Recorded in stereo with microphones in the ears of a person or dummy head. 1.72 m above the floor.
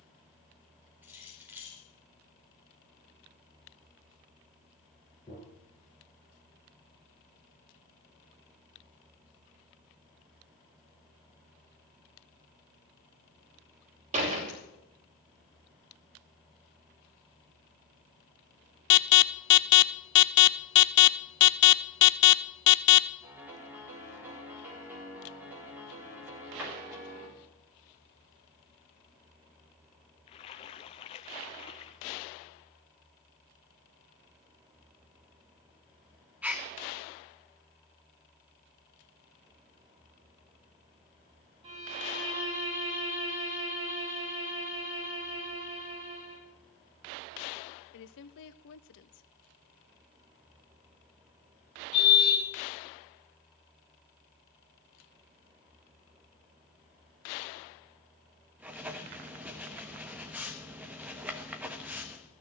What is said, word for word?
It is simply a coincidence.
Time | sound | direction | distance
1.0 | keys jangling | 15° right (ahead or behind) | 5 m
5.3 | tapping | 25° left (ahead or behind) | 8 m
14.1 | a door slam | 40° right (ahead or behind) | 3 m
18.9 | an alarm | 55° left (ahead or behind) | 0.5 m
23.2 | a piano | 15° right (ahead or behind) | 4.5 m
26.6 | a door slam | 15° right (ahead or behind) | 6 m
30.3 | a splash | 25° left (ahead or behind) | 0.8 m
36.4 | a gasp | 10° right (ahead or behind) | 0.8 m
41.6 | a violin | 35° right (ahead or behind) | 4.5 m
47.9 | a woman speaking | 60° left (ahead or behind) | 0.9 m
51.9 | a car horn | 30° left (ahead or behind) | 4.5 m
58.6 | writing | 10° right (ahead or behind) | 1.2 m